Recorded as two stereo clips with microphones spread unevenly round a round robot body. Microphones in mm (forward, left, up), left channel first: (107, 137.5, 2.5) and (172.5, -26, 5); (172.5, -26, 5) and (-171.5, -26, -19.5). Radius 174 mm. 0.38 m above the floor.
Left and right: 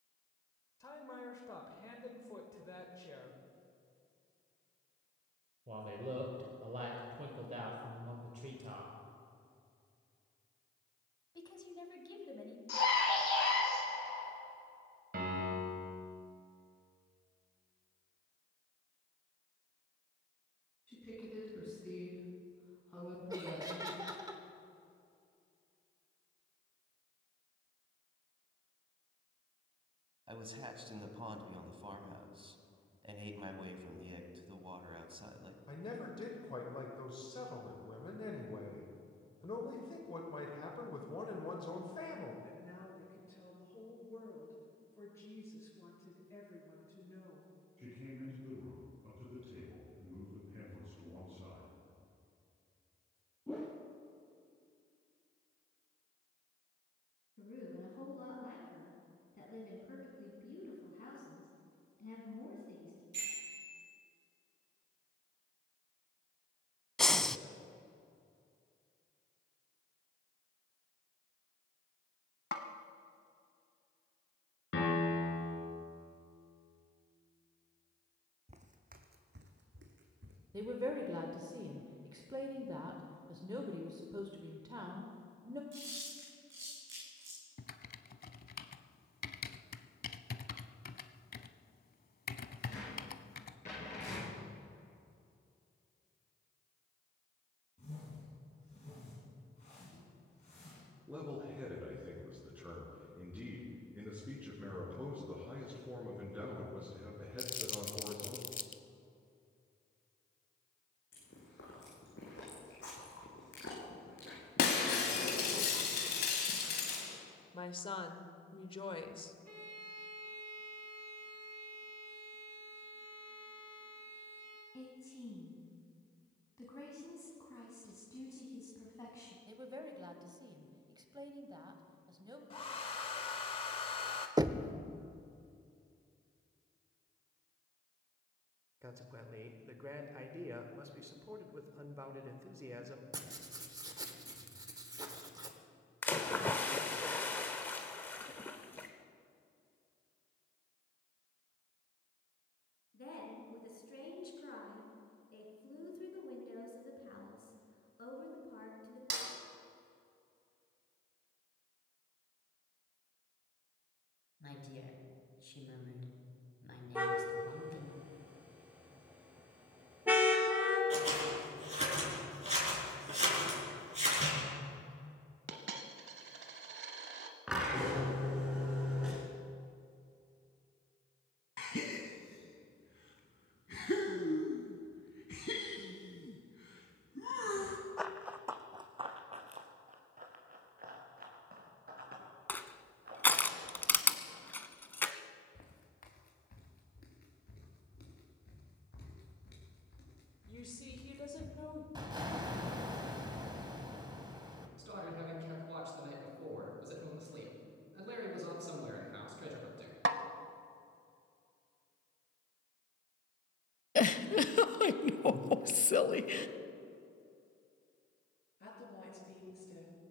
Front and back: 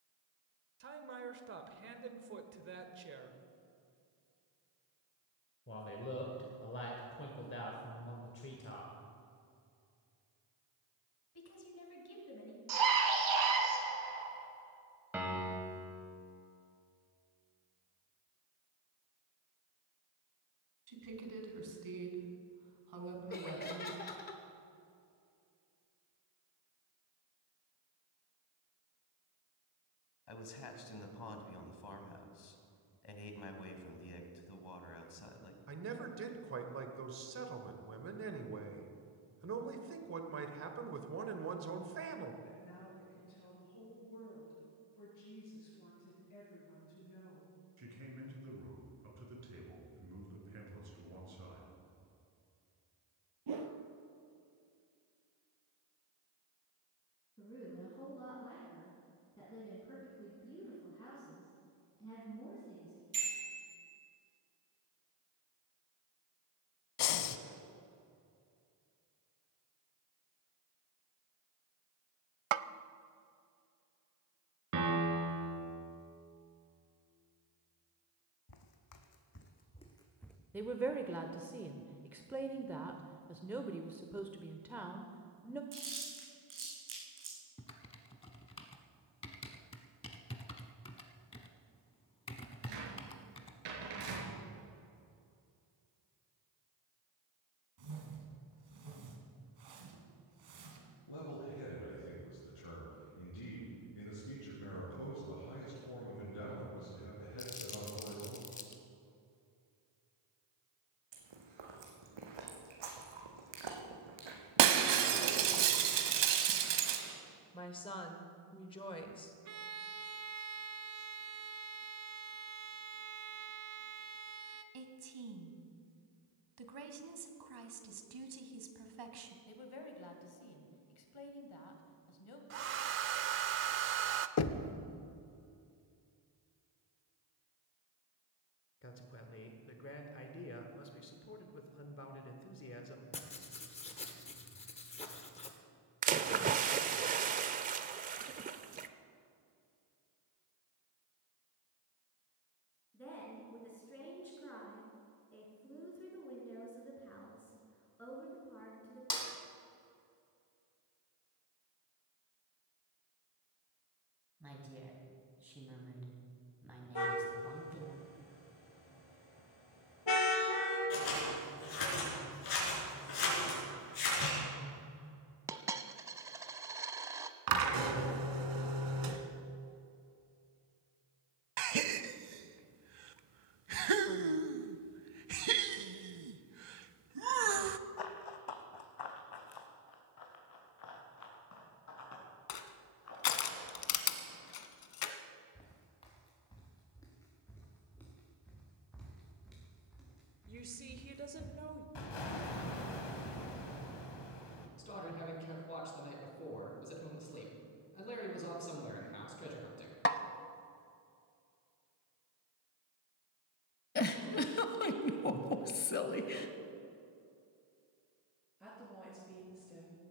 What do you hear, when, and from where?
0.8 s a man speaking: 170° left, 1.4 m
5.7 s a man speaking: 45° right, 1.9 m
11.3 s a woman speaking: 45° left, 3 m
12.7 s a scream: 150° left, 4 m
15.1 s a piano: 95° right, 2 m
20.9 s a woman speaking: 165° right, 3.5 m
23.3 s laughter: 30° right, 1.0 m
30.3 s a man speaking: 10° right, 2 m
35.7 s a man speaking: 165° left, 1.4 m
42.4 s a woman speaking: 40° left, 6 m
47.8 s a man speaking: 140° right, 5.5 m
53.5 s a whoosh: 160° right, 1.6 m
57.4 s a woman speaking: 80° left, 3.5 m
63.1 s a bicycle bell: 125° right, 7.5 m
67.0 s breathing: 25° left, 0.7 m
72.5 s a snare drum: 165° left, 0.6 m
74.7 s a piano: 140° left, 2.5 m
78.5 s footsteps: 15° right, 1.6 m; by 80.4 s 90° right, 2.0 m
80.5 s a woman speaking: 110° right, 1.0 m
85.7 s chewing: 125° right, 4.5 m
87.6 s typing on a keyboard: 75° left, 0.9 m
92.7 s a cupboard door: straight behind, 5.5 m
97.8 s a whoosh: 175° left, 3 m
101.1 s a man speaking: 10° left, 4 m
107.4 s crumpling: 70° left, 1.0 m
111.1 s chewing: 165° left, 3.5 m
114.6 s breaking glass: 155° left, 1.7 m
117.5 s a woman speaking: 75° left, 1.3 m
119.5 s a violin: 135° right, 1.1 m
124.7 s a woman speaking: 170° right, 2 m
129.5 s a woman speaking: 5° right, 2 m
132.5 s a hair dryer: 155° left, 0.5 m
134.4 s knocking: 10° right, 0.7 m
138.8 s a man speaking: 10° right, 1.3 m
143.1 s writing: 50° right, 1.2 m
146.0 s a splash: 175° left, 0.7 m
152.9 s a woman speaking: 85° left, 4.5 m
159.1 s a snare drum: 80° right, 2.5 m
164.4 s a woman speaking: 95° left, 3.5 m
166.9 s a car horn: 10° left, 5 m
170.9 s scissors: 20° right, 5.5 m
175.5 s a dropped coin: 100° right, 0.7 m
177.5 s a drill: 155° right, 2 m
181.6 s a gasp: 170° left, 0.8 m
188.0 s running footsteps: 25° left, 1.5 m; by 193.5 s 45° right, 6 m
192.5 s crushing: 30° left, 1.1 m
195.6 s footsteps: 70° left, 2 m; by 201.5 s 95° left, 5.5 m
200.5 s a woman speaking: 150° left, 1.2 m
201.9 s an explosion: 5° right, 2 m
204.8 s a man speaking: 70° right, 4.5 m
210.1 s a snare drum: 60° right, 0.7 m
213.9 s a giggle: 65° left, 0.7 m
218.6 s a woman speaking: 90° left, 7.5 m